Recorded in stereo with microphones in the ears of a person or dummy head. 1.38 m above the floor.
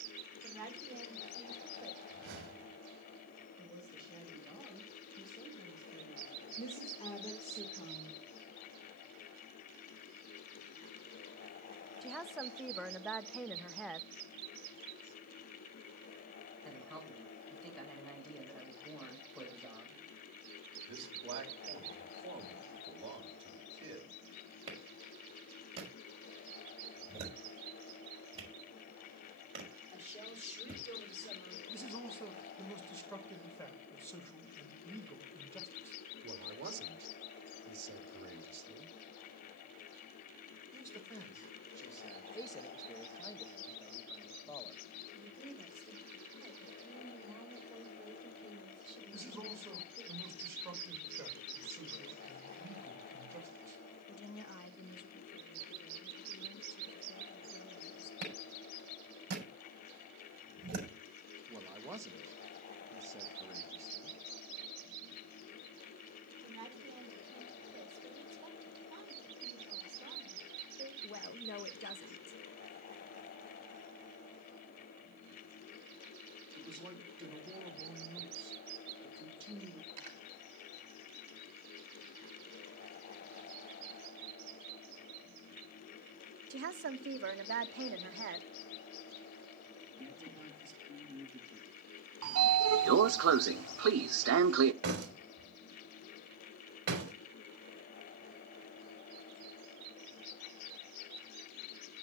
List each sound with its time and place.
0.4 s a woman speaking: 15° right (ahead or behind), 5.5 m
2.1 s a whoosh: 55° right (ahead or behind), 2.5 m
3.6 s a woman speaking: 20° left (ahead or behind), 7 m
6.6 s a woman speaking: 30° left (ahead or behind), 3.5 m
12.0 s a woman speaking: centre (ahead or behind), 0.8 m
16.6 s a woman speaking: 5° left (ahead or behind), 5 m
20.9 s a man speaking: 30° right (ahead or behind), 5 m
24.7 s a clap: 30° right (ahead or behind), 4.5 m
29.9 s a woman speaking: 40° left (ahead or behind), 4.5 m
31.7 s a man speaking: 15° left (ahead or behind), 3.5 m
36.2 s a man speaking: 55° right (ahead or behind), 2.5 m
40.7 s a man speaking: 20° left (ahead or behind), 3.5 m
42.3 s a man speaking: 15° left (ahead or behind), 0.9 m
45.1 s a woman speaking: 5° right (ahead or behind), 5.5 m
49.1 s a man speaking: 15° right (ahead or behind), 5.5 m
54.1 s a woman speaking: 55° left (ahead or behind), 1.9 m
58.2 s a clap: 55° right (ahead or behind), 7 m
61.5 s a man speaking: 15° right (ahead or behind), 1.3 m
66.4 s a woman speaking: 30° right (ahead or behind), 5 m
71.0 s a woman speaking: 55° left (ahead or behind), 1.3 m
76.5 s a man speaking: 25° right (ahead or behind), 6 m
79.9 s cutlery clinking: 40° right (ahead or behind), 2 m
86.5 s a woman speaking: 60° right (ahead or behind), 1.0 m
90.0 s a man speaking: 20° right (ahead or behind), 9.5 m
92.2 s a sliding door: 85° right, 0.6 m
94.8 s a door slam: 60° right (ahead or behind), 4 m